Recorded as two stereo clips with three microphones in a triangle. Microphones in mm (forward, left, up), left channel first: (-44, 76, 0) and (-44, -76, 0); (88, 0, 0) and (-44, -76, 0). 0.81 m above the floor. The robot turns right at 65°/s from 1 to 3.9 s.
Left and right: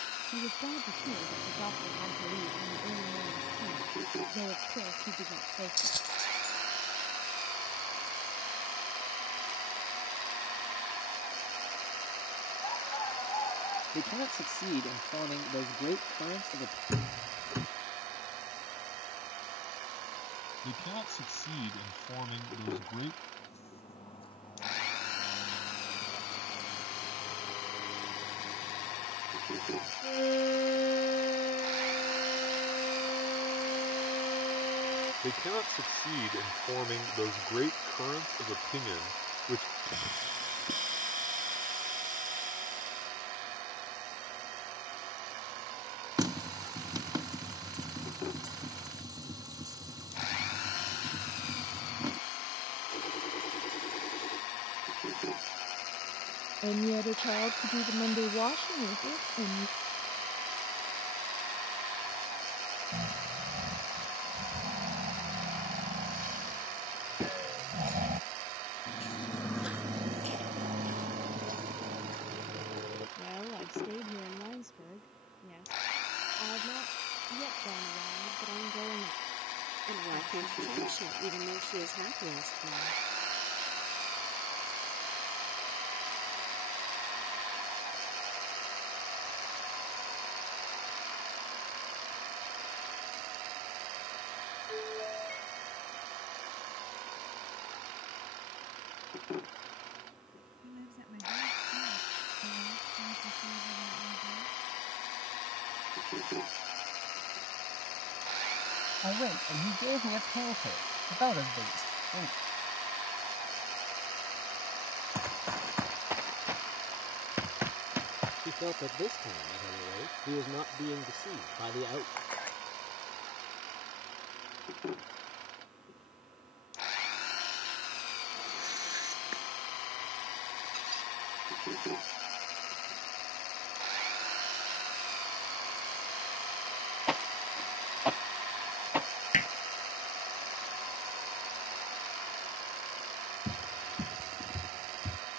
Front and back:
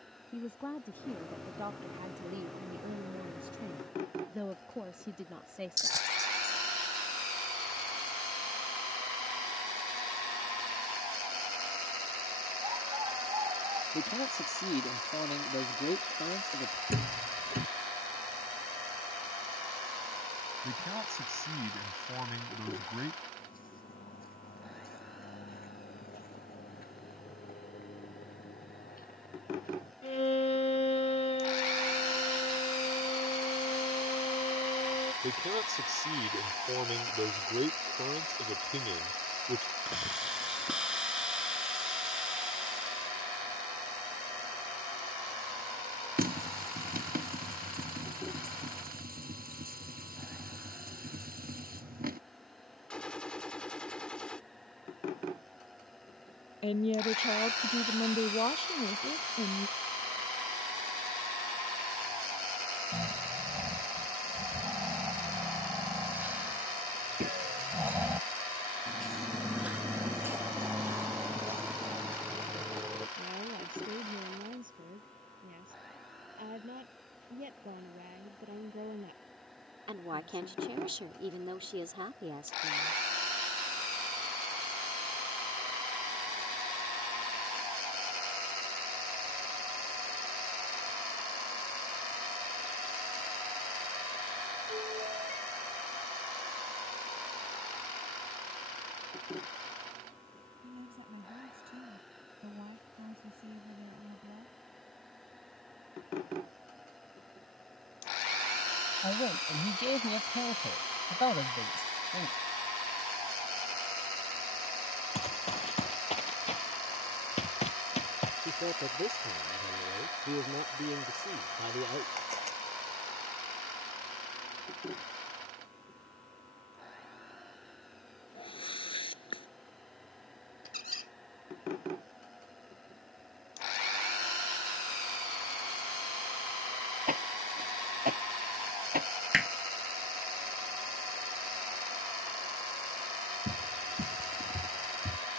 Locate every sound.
0.3 s a woman speaking: 105° left; by 6.0 s 65° right
5.8 s a bell: 145° left
12.6 s a dog barking: 150° left
13.9 s a man speaking: 65° left
16.9 s a door slam: 160° right
20.6 s a man speaking: 135° left
23.4 s footsteps: 50° left; by 29.9 s 5° left
30.0 s a violin: 70° left
35.2 s a man speaking: 170° left
39.9 s a hiss: 65° right
46.2 s a running tap: 155° right
52.9 s a gunshot: 115° left
56.6 s a woman speaking: 55° left
62.9 s snoring: 70° right
67.2 s a gunshot: 160° right
68.9 s footsteps: 115° left; by 73.1 s 75° right
73.2 s a woman speaking: 175° right
79.9 s a woman speaking: 95° right
94.7 s a doorbell: 170° left
100.6 s a woman speaking: 100° right
109.0 s a man speaking: 25° right
115.2 s running footsteps: 15° right
118.5 s a man speaking: 145° right
122.2 s a camera shutter: 170° left
128.3 s a whoosh: 25° right
130.7 s a squeak: 55° left
137.1 s footsteps: straight behind; by 139.1 s 165° right
139.3 s hammering: 125° left
143.5 s a cupboard door: 140° right